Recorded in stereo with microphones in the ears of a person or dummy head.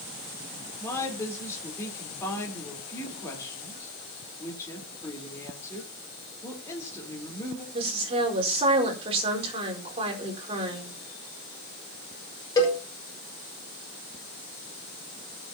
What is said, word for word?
My business will be confined to a few questions, which, if freely answered, will instantly remove... Missus Hale was silent for some time, quietly crying.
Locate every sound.
0.8 s a woman speaking: 20° left (ahead or behind), 3.5 m
7.7 s a woman speaking: 25° right (ahead or behind), 4 m
12.6 s a cowbell: 25° left (ahead or behind), 5.5 m